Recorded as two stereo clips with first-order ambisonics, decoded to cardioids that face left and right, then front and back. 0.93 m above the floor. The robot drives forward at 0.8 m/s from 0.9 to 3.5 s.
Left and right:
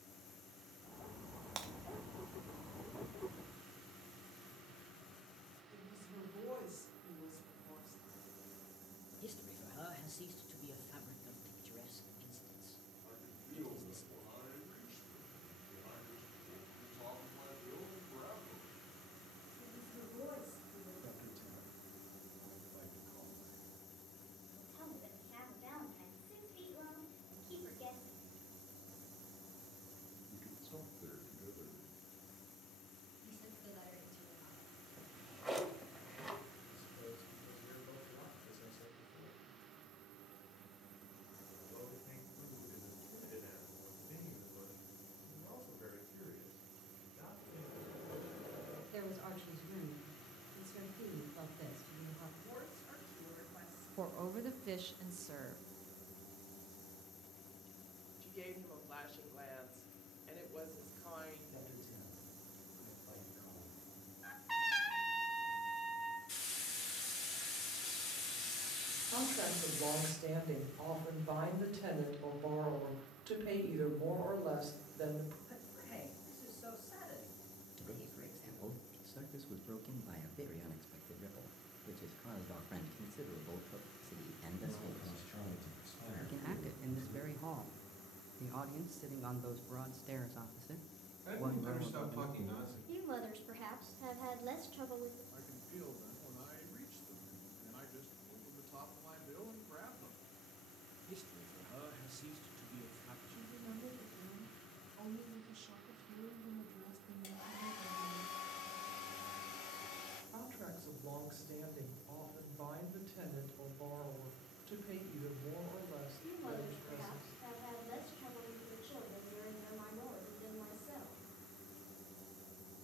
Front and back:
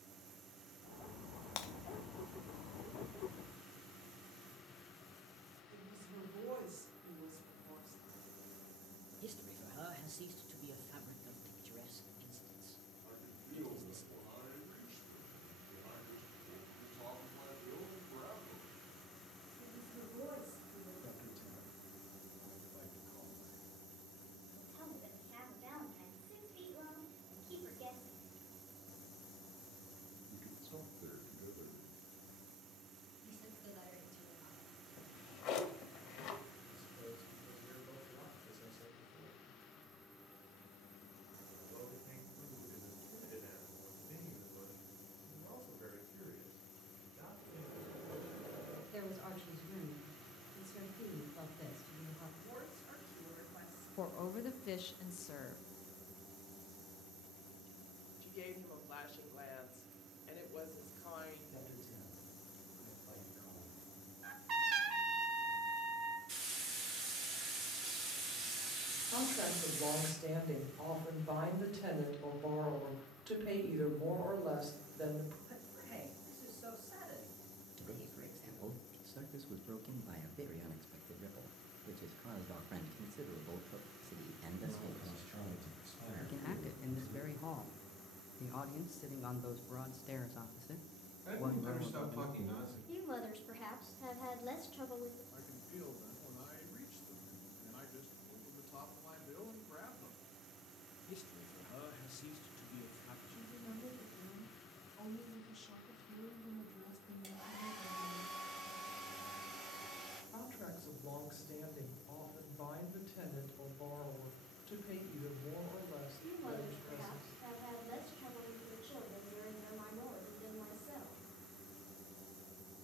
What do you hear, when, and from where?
1.6 s breaking glass: 25° right, 0.6 m; by 1.7 s 35° right, 0.5 m
5.7 s a woman speaking: 165° left, 3 m
9.2 s a man speaking: 160° left, 0.7 m
13.0 s a man speaking: 170° left, 3 m
19.6 s a woman speaking: 140° left, 2 m
21.0 s a man speaking: 70° right, 1.3 m
24.6 s a woman speaking: 160° left, 4 m
30.3 s a man speaking: 175° right, 1.2 m
33.2 s a woman speaking: 165° left, 3.5 m
35.0 s a drawer: 5° right, 0.9 m
36.6 s a man speaking: 100° left, 3 m
41.5 s a man speaking: 150° left, 4 m
47.4 s a microwave: 135° left, 2 m
48.9 s a woman speaking: 100° right, 1.9 m
52.4 s a woman speaking: 165° left, 2.5 m
54.0 s a woman speaking: 40° right, 0.5 m
58.2 s a woman speaking: 10° left, 1.0 m
61.5 s a man speaking: 145° left, 3 m
64.2 s a trumpet: 175° left, 0.8 m
66.3 s frying: 140° left, 3.5 m
69.1 s a woman speaking: 115° right, 2.5 m
75.5 s a man speaking: 160° left, 2.5 m
77.8 s a man speaking: 175° right, 0.6 m
84.6 s a man speaking: 145° left, 4 m
86.2 s a man speaking: 40° right, 0.5 m
91.2 s a man speaking: 110° right, 2.5 m
92.9 s a woman speaking: 85° right, 1.5 m
95.3 s a man speaking: 55° right, 1.2 m
101.1 s a man speaking: 30° right, 0.7 m
103.3 s a woman speaking: 80° right, 1.0 m
107.2 s a hair dryer: 110° left, 1.4 m
110.3 s a woman speaking: 50° right, 1.6 m
116.2 s a woman speaking: 150° left, 2.5 m